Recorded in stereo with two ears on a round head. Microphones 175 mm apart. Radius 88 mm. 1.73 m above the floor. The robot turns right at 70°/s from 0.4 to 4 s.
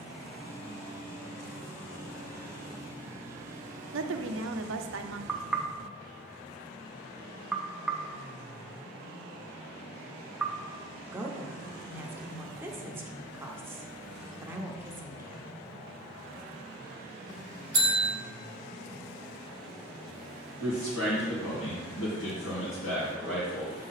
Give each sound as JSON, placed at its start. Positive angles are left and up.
{"t": 3.9, "sound": "a woman speaking", "side_deg": -70, "distance_m": 0.6}
{"t": 5.3, "sound": "knocking", "side_deg": -5, "distance_m": 0.5}
{"t": 11.1, "sound": "a woman speaking", "side_deg": -10, "distance_m": 0.9}
{"t": 17.7, "sound": "a bell", "side_deg": -35, "distance_m": 1.4}
{"t": 20.6, "sound": "a man speaking", "side_deg": 85, "distance_m": 1.7}